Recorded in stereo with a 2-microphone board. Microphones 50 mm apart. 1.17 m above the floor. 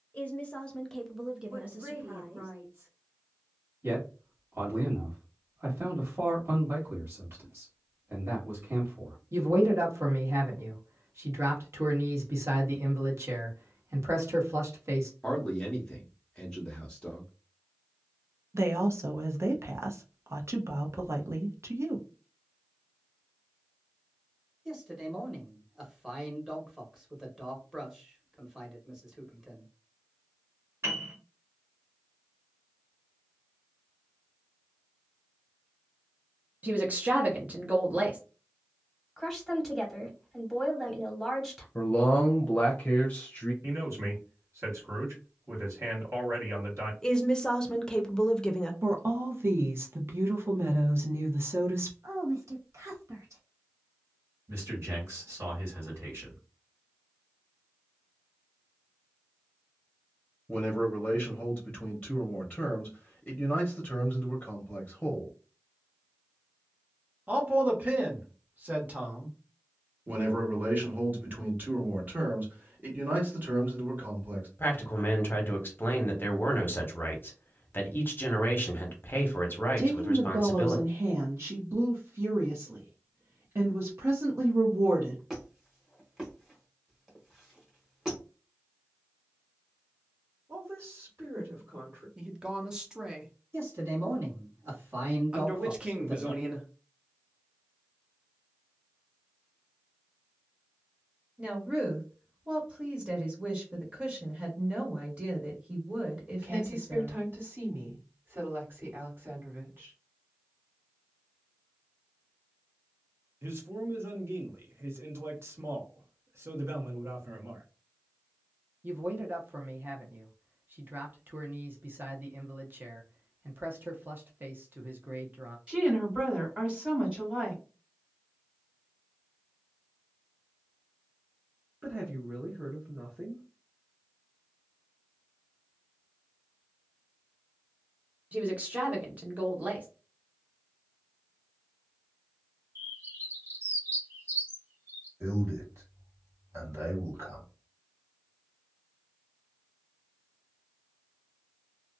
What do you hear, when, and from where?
0.1 s a woman speaking: 30° left (ahead or behind), 0.9 m; by 2.5 s 45° right (ahead or behind), 1.0 m
1.5 s a woman speaking: 50° right (ahead or behind), 1.5 m
3.8 s a man speaking: 45° right (ahead or behind), 1.4 m
9.3 s a man speaking: 60° right (ahead or behind), 1.0 m
15.2 s a man speaking: 15° left (ahead or behind), 0.7 m
18.5 s a woman speaking: 60° right (ahead or behind), 0.6 m
24.6 s a man speaking: 10° right (ahead or behind), 1.1 m
30.8 s a piano: 55° right (ahead or behind), 1.5 m
36.6 s a woman speaking: 30° right (ahead or behind), 0.8 m
39.2 s a woman speaking: 10° right (ahead or behind), 1.4 m
41.8 s a man speaking: 25° left (ahead or behind), 0.5 m
43.6 s a man speaking: 65° right (ahead or behind), 1.5 m
47.0 s a woman speaking: 15° left (ahead or behind), 0.6 m
48.8 s a woman speaking: 55° right (ahead or behind), 0.7 m
52.0 s a woman speaking: 80° right, 1.1 m
54.5 s a man speaking: 60° right (ahead or behind), 1.7 m
60.5 s a man speaking: 20° left (ahead or behind), 0.7 m
67.3 s a man speaking: 35° right (ahead or behind), 1.0 m
70.1 s a man speaking: 40° right (ahead or behind), 1.3 m
74.6 s a man speaking: 45° left (ahead or behind), 0.8 m
79.8 s a woman speaking: 60° right (ahead or behind), 0.7 m
85.3 s a squeak: 10° right (ahead or behind), 1.1 m
90.5 s a woman speaking: 55° right (ahead or behind), 1.5 m
92.2 s a woman speaking: 15° right (ahead or behind), 0.5 m
93.5 s a man speaking: 65° right (ahead or behind), 1.7 m
95.3 s a man speaking: 20° right (ahead or behind), 0.6 m
101.4 s a woman speaking: 35° right (ahead or behind), 1.1 m
106.4 s a woman speaking: 45° right (ahead or behind), 1.6 m
113.4 s a man speaking: 55° right (ahead or behind), 0.8 m
118.8 s a man speaking: 40° right (ahead or behind), 0.7 m
125.7 s a woman speaking: 20° right (ahead or behind), 1.4 m
131.8 s a woman speaking: 35° right (ahead or behind), 0.8 m
138.3 s a woman speaking: 30° right (ahead or behind), 1.0 m
142.8 s a bird: 55° right (ahead or behind), 1.5 m
145.2 s a man speaking: 65° right (ahead or behind), 1.5 m